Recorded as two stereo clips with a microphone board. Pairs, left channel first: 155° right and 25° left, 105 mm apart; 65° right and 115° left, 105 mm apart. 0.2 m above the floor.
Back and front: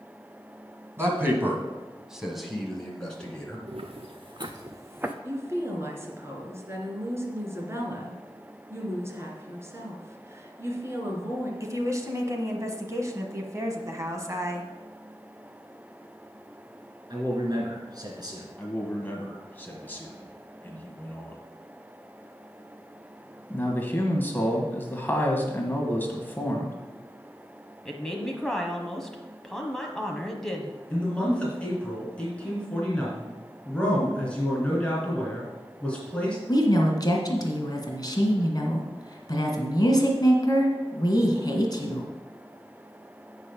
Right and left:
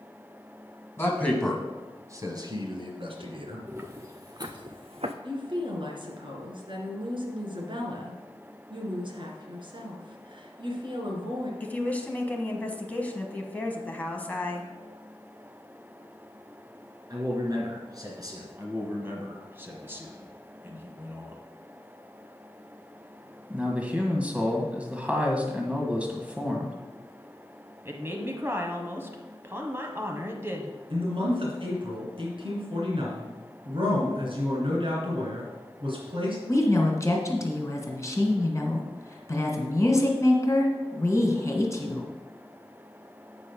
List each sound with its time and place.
1.0 s a man speaking: 25° right, 1.4 m; by 3.6 s 125° left, 2.5 m
3.7 s footsteps: 40° left, 1.1 m; by 5.1 s 95° left, 0.8 m
5.2 s a woman speaking: 85° left, 2 m
11.6 s a woman speaking: 5° right, 1.2 m
17.1 s a man speaking: 65° left, 2.0 m
18.6 s a man speaking: 150° left, 1.4 m
23.5 s a man speaking: 170° left, 1.5 m
27.9 s a woman speaking: 125° left, 1.2 m
30.9 s a man speaking: 125° left, 2.5 m
36.5 s a woman speaking: 120° right, 1.7 m